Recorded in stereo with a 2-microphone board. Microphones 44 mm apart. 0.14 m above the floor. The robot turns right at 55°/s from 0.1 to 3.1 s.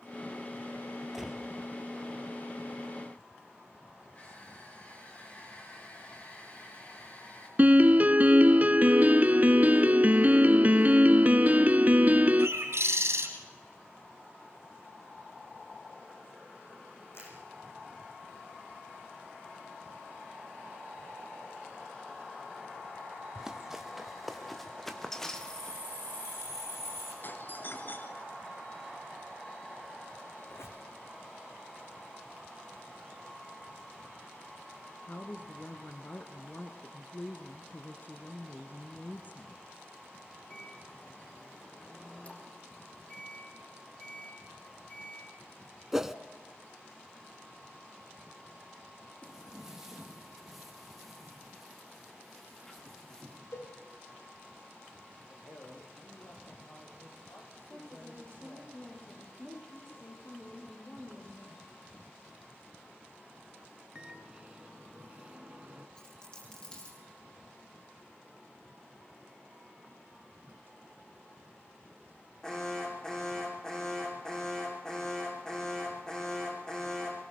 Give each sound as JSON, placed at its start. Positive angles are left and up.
{"t": 1.1, "sound": "a gunshot", "side_deg": -5, "distance_m": 2.5}
{"t": 4.2, "sound": "crushing", "side_deg": 35, "distance_m": 7.5}
{"t": 7.6, "sound": "a piano", "side_deg": -35, "distance_m": 0.6}
{"t": 12.4, "sound": "a bird", "side_deg": -75, "distance_m": 4.0}
{"t": 17.1, "sound": "a camera shutter", "side_deg": 60, "distance_m": 7.5}
{"t": 23.4, "sound": "running footsteps", "side_deg": -10, "distance_m": 2.5}
{"t": 25.3, "sound": "keys jangling", "side_deg": 70, "distance_m": 7.5}
{"t": 27.2, "sound": "a doorbell", "side_deg": 50, "distance_m": 2.5}
{"t": 30.5, "sound": "a squeak", "side_deg": 80, "distance_m": 4.0}
{"t": 35.1, "sound": "a woman speaking", "side_deg": 45, "distance_m": 1.4}
{"t": 40.5, "sound": "a microwave", "side_deg": 30, "distance_m": 6.5}
{"t": 45.9, "sound": "a whoosh", "side_deg": -10, "distance_m": 0.8}
{"t": 49.2, "sound": "footsteps", "side_deg": -10, "distance_m": 5.0}
{"t": 53.5, "sound": "a cowbell", "side_deg": 80, "distance_m": 8.5}
{"t": 55.3, "sound": "a man speaking", "side_deg": 60, "distance_m": 6.0}
{"t": 57.7, "sound": "a woman speaking", "side_deg": 40, "distance_m": 6.5}
{"t": 64.0, "sound": "a microwave", "side_deg": -25, "distance_m": 1.1}
{"t": 66.0, "sound": "a dropped coin", "side_deg": 20, "distance_m": 7.0}
{"t": 72.4, "sound": "an alarm", "side_deg": 15, "distance_m": 7.0}